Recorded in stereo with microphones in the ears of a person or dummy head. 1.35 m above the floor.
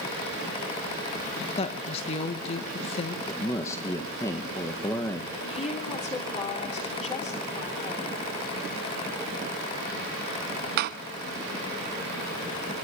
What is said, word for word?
That was the old Duke of Philip. It must be a pen or a blind. Here has the flowers just like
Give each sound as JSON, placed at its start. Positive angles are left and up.
{"t": 1.6, "sound": "a woman speaking", "side_deg": 30, "distance_m": 1.2}
{"t": 3.3, "sound": "a man speaking", "side_deg": 10, "distance_m": 1.6}
{"t": 5.4, "sound": "a woman speaking", "side_deg": 35, "distance_m": 3.5}
{"t": 10.8, "sound": "a door slam", "side_deg": -50, "distance_m": 1.0}